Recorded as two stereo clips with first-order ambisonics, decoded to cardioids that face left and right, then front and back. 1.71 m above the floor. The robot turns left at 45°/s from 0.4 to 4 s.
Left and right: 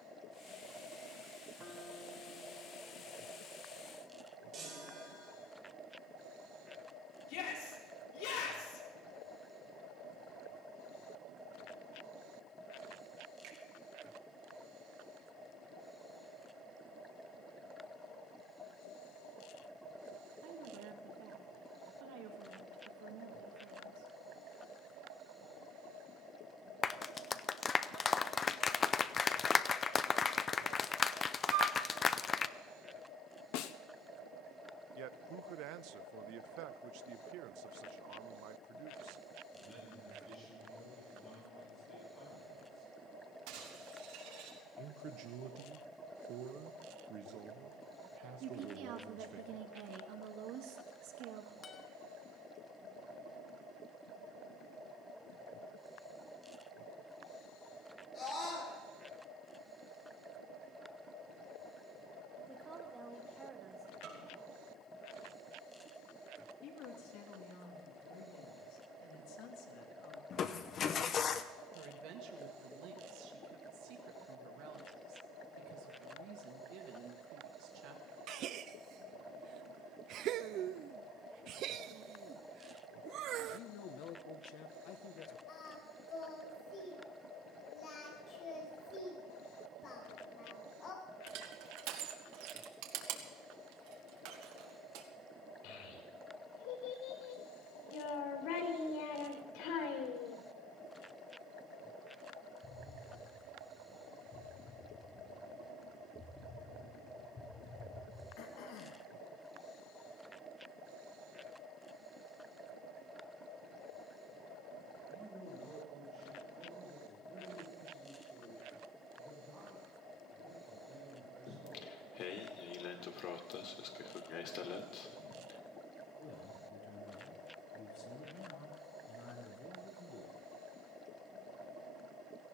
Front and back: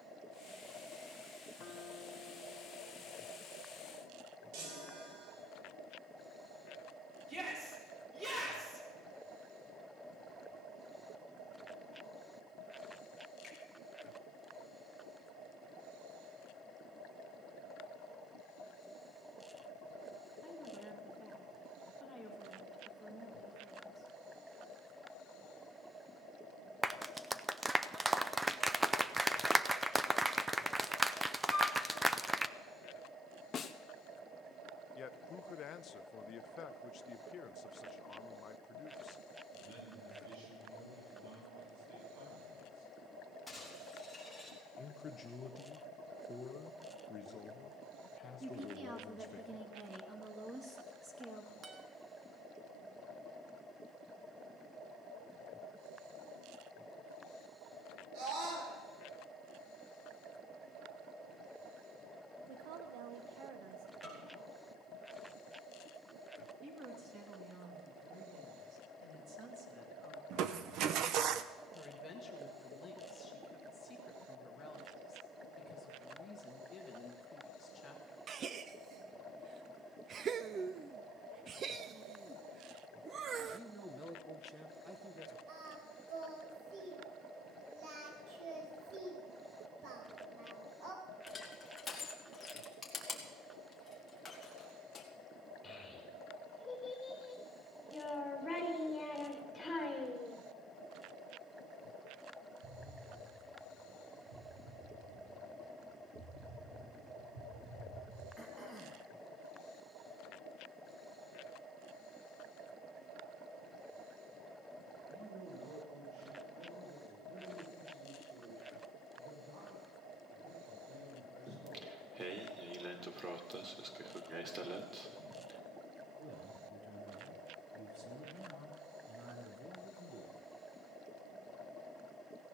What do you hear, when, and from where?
1.6 s a guitar: 15° right, 2.5 m; by 3.6 s 110° right, 2.5 m
4.5 s a chime: 155° right, 5.5 m
7.3 s a shout: 110° left, 5 m
13.4 s a finger snap: 90° right, 3.5 m
20.4 s a woman speaking: 95° right, 3 m
26.8 s a clap: 105° left, 0.5 m
31.5 s a flute: 120° right, 4 m
33.5 s a snare drum: 65° left, 0.9 m
35.0 s a man speaking: 60° right, 0.6 m
39.5 s a man speaking: 165° left, 10 m
43.5 s breaking glass: 95° right, 6 m
44.8 s a man speaking: 60° right, 1.3 m
48.4 s a woman speaking: 110° right, 2 m
51.6 s a guitar: 130° left, 1.4 m
58.1 s a scream: 155° left, 6 m
62.5 s a woman speaking: 165° right, 1.3 m
64.0 s a snare drum: 115° right, 5 m
66.6 s a woman speaking: 120° left, 3 m
70.3 s crushing: 145° left, 0.9 m
71.8 s a woman speaking: 70° right, 1.9 m
78.3 s a gasp: 125° right, 0.6 m
83.5 s a man speaking: 95° left, 1.0 m
85.5 s singing: 145° left, 3.5 m
91.3 s crushing: 75° right, 1.9 m
95.6 s a child speaking: 80° left, 3.5 m
102.6 s an explosion: 155° left, 4.5 m
108.4 s throat clearing: 105° left, 3 m
115.1 s a man speaking: 165° right, 6.5 m
121.5 s singing: 115° left, 2 m
126.2 s a man speaking: 135° left, 3.5 m